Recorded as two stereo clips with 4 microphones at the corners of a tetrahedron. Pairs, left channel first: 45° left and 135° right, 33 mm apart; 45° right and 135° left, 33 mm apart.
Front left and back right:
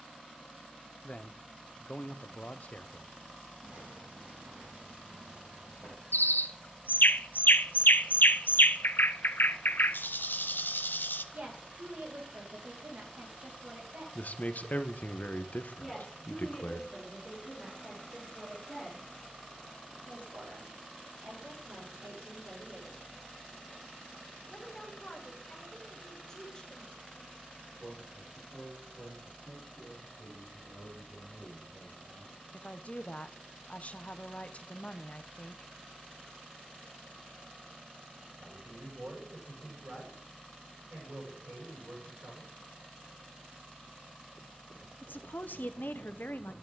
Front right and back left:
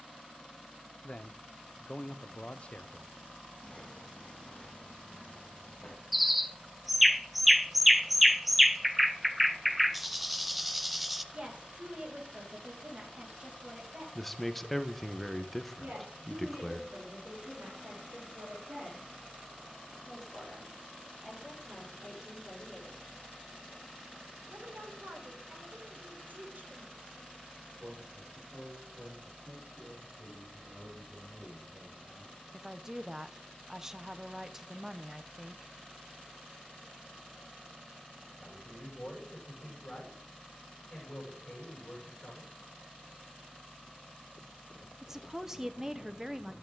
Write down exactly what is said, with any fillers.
Then, going up a broad staircase. This makes everything very different, yes, you declare. Postmortem, April tenth, eighteen thirty-eight. Amazon Project, I think you can teach me. Well, I suppose from a cultural student you can already behave, can't you? If I do that, I shall have a right to the money, I think. Are we to be rewarded if we teach right? And will the pay be worth the trouble? But suppose he had made her very much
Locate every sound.
1.0 s a man speaking: 5° left, 0.6 m
3.6 s footsteps: 100° right, 5.5 m
6.1 s a bird: 50° left, 0.5 m
11.3 s a woman speaking: 170° right, 2.5 m
14.2 s a man speaking: 40° left, 0.8 m
15.8 s a woman speaking: 150° left, 4 m
20.1 s a woman speaking: 140° right, 5 m
24.5 s a woman speaking: 115° left, 3 m
27.7 s a man speaking: 170° right, 6.5 m
32.5 s a woman speaking: 65° left, 0.6 m
38.4 s a man speaking: 95° right, 6.5 m
45.0 s a woman speaking: 60° left, 0.8 m